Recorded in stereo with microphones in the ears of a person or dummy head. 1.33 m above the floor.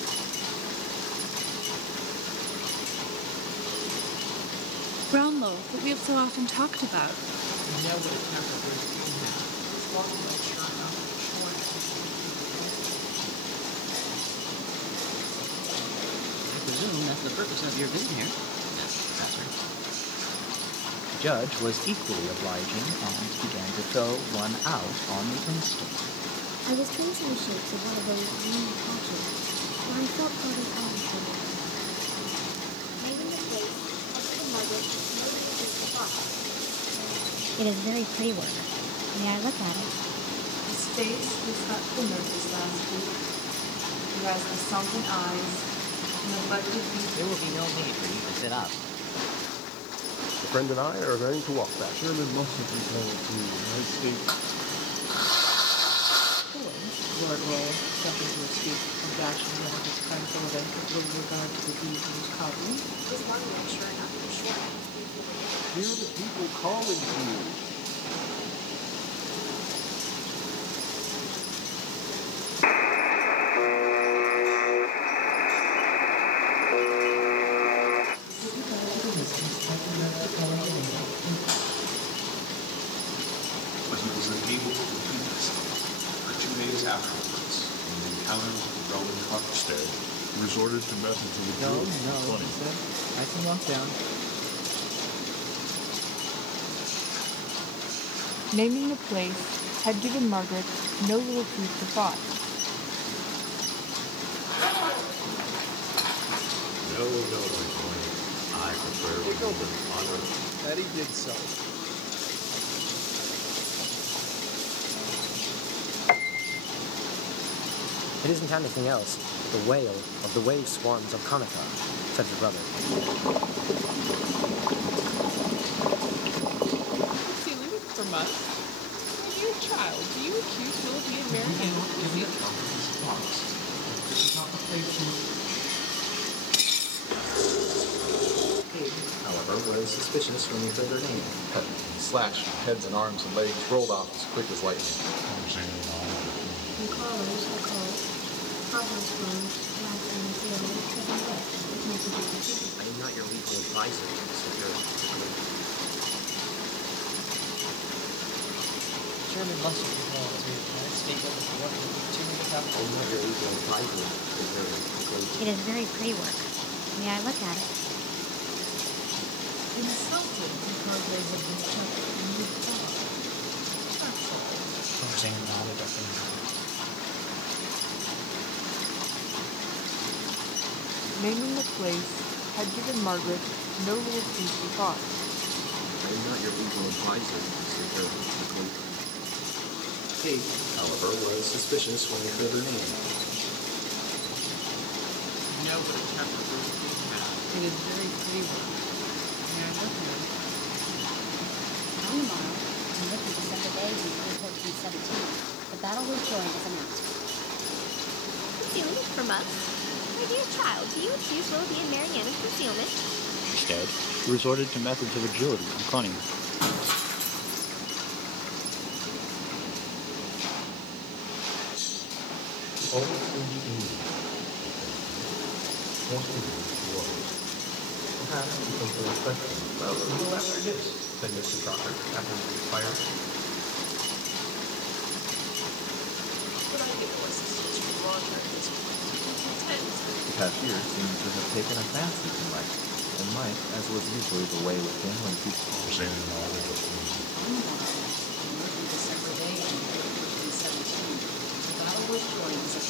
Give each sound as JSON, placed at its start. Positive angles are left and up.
{"t": 5.1, "sound": "a woman speaking", "side_deg": -55, "distance_m": 0.8}
{"t": 7.7, "sound": "a woman speaking", "side_deg": 80, "distance_m": 4.0}
{"t": 9.6, "sound": "a woman speaking", "side_deg": 80, "distance_m": 6.5}
{"t": 16.5, "sound": "a man speaking", "side_deg": -60, "distance_m": 0.9}
{"t": 21.1, "sound": "a man speaking", "side_deg": 5, "distance_m": 1.0}
{"t": 26.7, "sound": "a woman speaking", "side_deg": -60, "distance_m": 0.9}
{"t": 33.0, "sound": "a woman speaking", "side_deg": 85, "distance_m": 4.5}
{"t": 37.6, "sound": "a woman speaking", "side_deg": -35, "distance_m": 0.5}
{"t": 40.7, "sound": "a woman speaking", "side_deg": 15, "distance_m": 9.5}
{"t": 47.1, "sound": "a man speaking", "side_deg": 20, "distance_m": 1.2}
{"t": 50.4, "sound": "a man speaking", "side_deg": 25, "distance_m": 1.0}
{"t": 51.9, "sound": "a man speaking", "side_deg": 45, "distance_m": 1.4}
{"t": 54.3, "sound": "crumpling", "side_deg": 25, "distance_m": 3.0}
{"t": 56.5, "sound": "a woman speaking", "side_deg": 40, "distance_m": 2.0}
{"t": 63.0, "sound": "a woman speaking", "side_deg": 80, "distance_m": 6.0}
{"t": 65.7, "sound": "a man speaking", "side_deg": 15, "distance_m": 2.5}
{"t": 72.6, "sound": "a buzzer", "side_deg": 45, "distance_m": 0.7}
{"t": 78.3, "sound": "a woman speaking", "side_deg": 85, "distance_m": 9.0}
{"t": 81.5, "sound": "a gunshot", "side_deg": 80, "distance_m": 4.0}
{"t": 83.9, "sound": "a man speaking", "side_deg": 25, "distance_m": 9.0}
{"t": 89.5, "sound": "a man speaking", "side_deg": 75, "distance_m": 1.9}
{"t": 91.6, "sound": "a man speaking", "side_deg": -40, "distance_m": 0.8}
{"t": 98.5, "sound": "a woman speaking", "side_deg": -10, "distance_m": 1.1}
{"t": 104.3, "sound": "a zipper", "side_deg": 25, "distance_m": 5.0}
{"t": 106.8, "sound": "a man speaking", "side_deg": -10, "distance_m": 3.5}
{"t": 109.2, "sound": "a woman speaking", "side_deg": -20, "distance_m": 1.5}
{"t": 116.1, "sound": "a piano", "side_deg": 45, "distance_m": 0.5}
{"t": 118.2, "sound": "a man speaking", "side_deg": 80, "distance_m": 0.6}
{"t": 122.8, "sound": "boiling", "side_deg": 15, "distance_m": 2.0}
{"t": 127.3, "sound": "a woman speaking", "side_deg": 30, "distance_m": 1.2}
{"t": 131.3, "sound": "a man speaking", "side_deg": 30, "distance_m": 9.5}
{"t": 134.1, "sound": "dishes clattering", "side_deg": 50, "distance_m": 3.0}
{"t": 137.1, "sound": "keys jangling", "side_deg": 75, "distance_m": 0.9}
{"t": 138.7, "sound": "a man speaking", "side_deg": 45, "distance_m": 4.5}
{"t": 141.5, "sound": "a man speaking", "side_deg": -25, "distance_m": 2.5}
{"t": 145.2, "sound": "a man speaking", "side_deg": -10, "distance_m": 8.0}
{"t": 146.8, "sound": "a woman speaking", "side_deg": -15, "distance_m": 6.0}
{"t": 152.8, "sound": "a man speaking", "side_deg": 80, "distance_m": 2.5}
{"t": 159.3, "sound": "a man speaking", "side_deg": 30, "distance_m": 2.5}
{"t": 162.7, "sound": "a man speaking", "side_deg": 45, "distance_m": 5.5}
{"t": 165.4, "sound": "a woman speaking", "side_deg": -5, "distance_m": 0.8}
{"t": 169.7, "sound": "a woman speaking", "side_deg": -60, "distance_m": 1.3}
{"t": 175.0, "sound": "a man speaking", "side_deg": 85, "distance_m": 3.5}
{"t": 181.2, "sound": "a woman speaking", "side_deg": 15, "distance_m": 0.9}
{"t": 186.0, "sound": "a man speaking", "side_deg": -60, "distance_m": 0.7}
{"t": 190.2, "sound": "a man speaking", "side_deg": 50, "distance_m": 4.5}
{"t": 195.5, "sound": "a woman speaking", "side_deg": 80, "distance_m": 3.0}
{"t": 197.5, "sound": "a woman speaking", "side_deg": -60, "distance_m": 0.8}
{"t": 202.0, "sound": "a woman speaking", "side_deg": -15, "distance_m": 2.0}
{"t": 208.6, "sound": "a woman speaking", "side_deg": 70, "distance_m": 0.7}
{"t": 213.5, "sound": "a man speaking", "side_deg": 10, "distance_m": 0.7}
{"t": 216.6, "sound": "breaking glass", "side_deg": 40, "distance_m": 8.0}
{"t": 222.8, "sound": "a man speaking", "side_deg": 10, "distance_m": 5.5}
{"t": 229.8, "sound": "a man speaking", "side_deg": -5, "distance_m": 7.5}
{"t": 236.7, "sound": "a woman speaking", "side_deg": 85, "distance_m": 3.5}
{"t": 240.3, "sound": "a man speaking", "side_deg": 15, "distance_m": 1.6}
{"t": 245.7, "sound": "a man speaking", "side_deg": 10, "distance_m": 7.5}
{"t": 247.3, "sound": "a woman speaking", "side_deg": 85, "distance_m": 7.0}